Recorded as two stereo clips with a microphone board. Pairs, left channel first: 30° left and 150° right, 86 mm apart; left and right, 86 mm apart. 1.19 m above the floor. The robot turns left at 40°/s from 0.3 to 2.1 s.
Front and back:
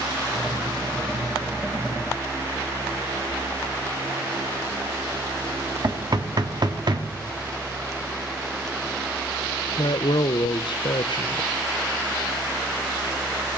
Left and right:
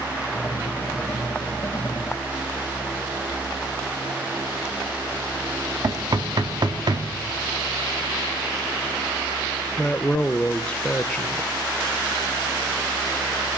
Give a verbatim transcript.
That railroad's catching it.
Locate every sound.
5.8 s knocking: 120° right, 1.3 m
9.8 s a man speaking: 15° left, 0.6 m